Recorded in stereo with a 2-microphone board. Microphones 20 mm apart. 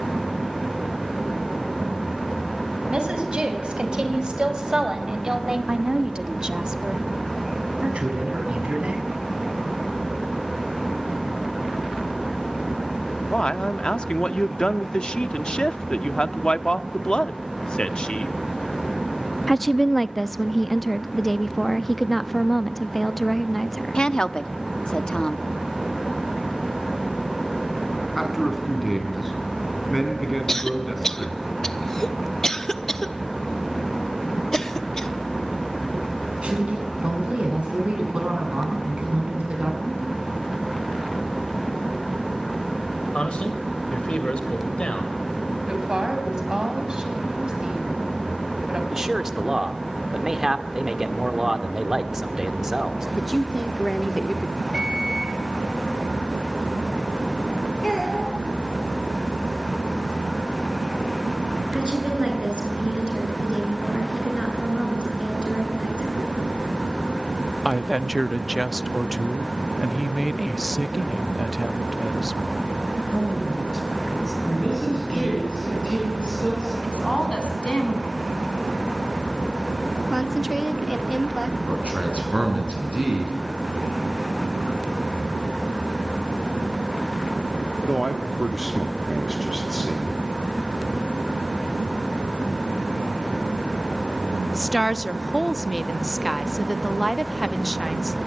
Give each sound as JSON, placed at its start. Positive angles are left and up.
{"t": 2.9, "sound": "a woman speaking", "side_deg": -60, "distance_m": 5.0}
{"t": 5.7, "sound": "a woman speaking", "side_deg": -45, "distance_m": 1.6}
{"t": 7.8, "sound": "a man speaking", "side_deg": -80, "distance_m": 5.5}
{"t": 13.3, "sound": "a man speaking", "side_deg": 55, "distance_m": 0.9}
{"t": 19.5, "sound": "a woman speaking", "side_deg": 10, "distance_m": 0.5}
{"t": 23.9, "sound": "a woman speaking", "side_deg": 50, "distance_m": 0.9}
{"t": 28.1, "sound": "a man speaking", "side_deg": 5, "distance_m": 5.5}
{"t": 30.5, "sound": "a cough", "side_deg": 30, "distance_m": 0.9}
{"t": 36.4, "sound": "a woman speaking", "side_deg": -75, "distance_m": 8.0}
{"t": 43.1, "sound": "a man speaking", "side_deg": 75, "distance_m": 3.5}
{"t": 45.7, "sound": "a woman speaking", "side_deg": -40, "distance_m": 5.0}
{"t": 48.9, "sound": "a man speaking", "side_deg": -25, "distance_m": 1.9}
{"t": 53.2, "sound": "a man speaking", "side_deg": 50, "distance_m": 1.4}
{"t": 54.7, "sound": "a microwave", "side_deg": -40, "distance_m": 3.5}
{"t": 57.8, "sound": "a child speaking", "side_deg": 45, "distance_m": 8.0}
{"t": 61.7, "sound": "a woman speaking", "side_deg": -60, "distance_m": 7.5}
{"t": 67.7, "sound": "a woman speaking", "side_deg": 10, "distance_m": 0.6}
{"t": 73.1, "sound": "a man speaking", "side_deg": 45, "distance_m": 6.0}
{"t": 74.6, "sound": "a woman speaking", "side_deg": 50, "distance_m": 8.0}
{"t": 76.8, "sound": "a woman speaking", "side_deg": 80, "distance_m": 5.5}
{"t": 80.1, "sound": "a woman speaking", "side_deg": -35, "distance_m": 1.1}
{"t": 81.7, "sound": "a man speaking", "side_deg": -65, "distance_m": 6.0}
{"t": 87.9, "sound": "a man speaking", "side_deg": -25, "distance_m": 1.4}
{"t": 94.5, "sound": "a woman speaking", "side_deg": -20, "distance_m": 0.6}